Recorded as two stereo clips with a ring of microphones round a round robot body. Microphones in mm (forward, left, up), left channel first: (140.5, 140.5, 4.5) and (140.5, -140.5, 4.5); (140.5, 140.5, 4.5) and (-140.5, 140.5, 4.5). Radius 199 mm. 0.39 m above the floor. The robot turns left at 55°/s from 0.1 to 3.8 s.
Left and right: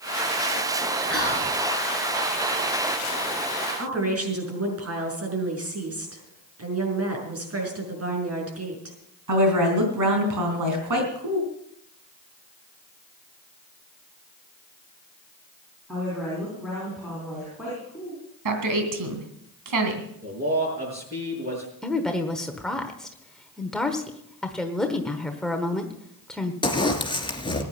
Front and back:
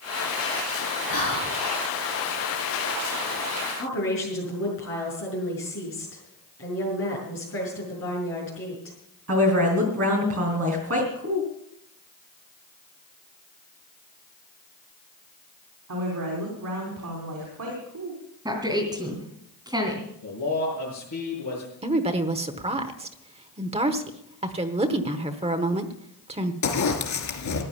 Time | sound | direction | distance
1.1 | whispering | 5° left | 8 m
3.8 | a woman speaking | 55° right | 6 m
9.3 | a woman speaking | 125° right | 3.5 m
15.9 | a woman speaking | straight behind | 3.5 m
18.4 | a woman speaking | 100° right | 2.5 m
20.2 | a man speaking | 35° right | 5.5 m
21.8 | a woman speaking | 175° left | 1.0 m
26.6 | a zipper | 15° left | 2.5 m